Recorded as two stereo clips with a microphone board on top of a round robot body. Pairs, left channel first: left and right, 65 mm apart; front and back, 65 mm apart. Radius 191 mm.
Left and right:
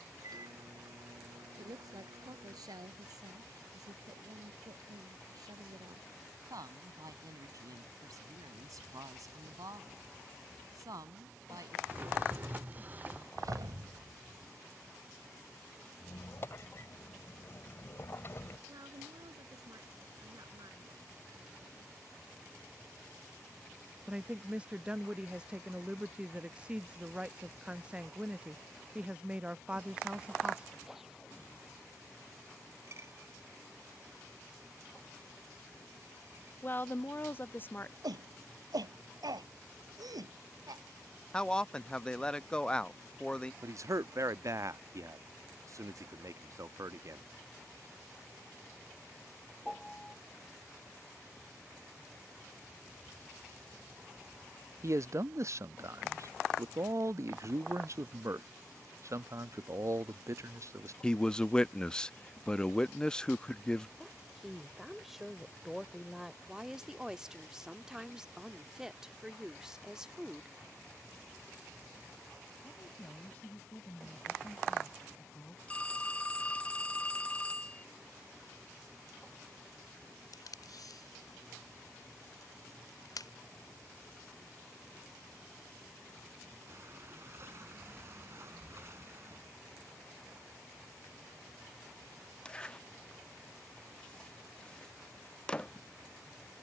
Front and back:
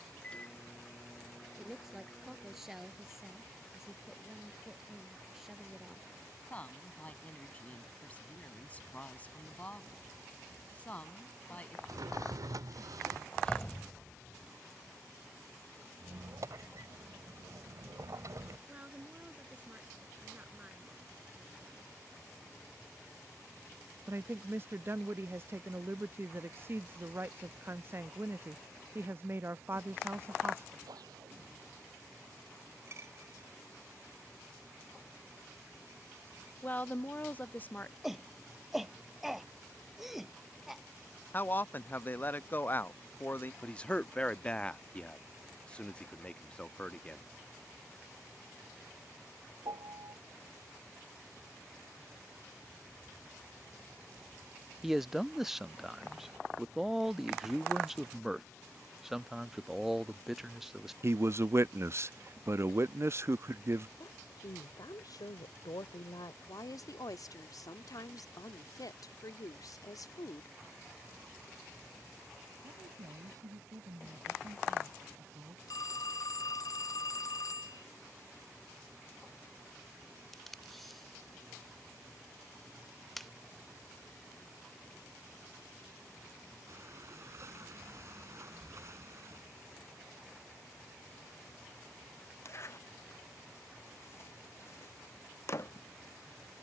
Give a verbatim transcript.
"It looks like a cockle shell," he said, as he put one foot in, shoving it off. Some, by energy and perseverance, rise from the bottom. Some, by Well, the morals of this market are not mine, Mister Dunwoody. But I think Mister Dunwoody has taken a liberty that exceeds the rights of consanguinity. He has made our father's house a hospital. Well, the morals of this market. How often have they let it go out, poorly? But he's hurt very bad, he added, as soon as he could make himself heard again. He has done this sometimes with all the exuberance of mirth, sometimes with all the bitterness of a... He was a witness, but a witness who could give... That teeth, I'm sure that Dorothy liked... Why is the oyster sometimes unfit for use as food? Every day he was given me a different task, of course.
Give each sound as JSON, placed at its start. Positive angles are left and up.
{"t": 0.2, "sound": "a microwave", "azimuth_deg": -70}
{"t": 1.6, "sound": "a woman speaking", "azimuth_deg": -95}
{"t": 6.5, "sound": "a woman speaking", "azimuth_deg": -65}
{"t": 11.9, "sound": "a drawer", "azimuth_deg": -150}
{"t": 13.3, "sound": "a whoosh", "azimuth_deg": -70}
{"t": 16.0, "sound": "a squeak", "azimuth_deg": 140}
{"t": 18.7, "sound": "a woman speaking", "azimuth_deg": -115}
{"t": 24.1, "sound": "a woman speaking", "azimuth_deg": -155}
{"t": 30.9, "sound": "a whoosh", "azimuth_deg": -175}
{"t": 32.9, "sound": "a dropped coin", "azimuth_deg": -135}
{"t": 36.6, "sound": "a woman speaking", "azimuth_deg": 50}
{"t": 38.0, "sound": "a shout", "azimuth_deg": -95}
{"t": 41.3, "sound": "a man speaking", "azimuth_deg": 25}
{"t": 43.6, "sound": "a man speaking", "azimuth_deg": -70}
{"t": 49.6, "sound": "a piano", "azimuth_deg": 175}
{"t": 54.8, "sound": "a man speaking", "azimuth_deg": -95}
{"t": 61.0, "sound": "a man speaking", "azimuth_deg": 160}
{"t": 64.0, "sound": "a woman speaking", "azimuth_deg": -5}
{"t": 66.5, "sound": "a woman speaking", "azimuth_deg": -10}
{"t": 72.6, "sound": "a woman speaking", "azimuth_deg": 155}
{"t": 75.7, "sound": "a phone ringing", "azimuth_deg": 20}
{"t": 80.3, "sound": "tape being pulled", "azimuth_deg": 90}
{"t": 86.7, "sound": "breathing", "azimuth_deg": -140}
{"t": 92.5, "sound": "a zipper", "azimuth_deg": 20}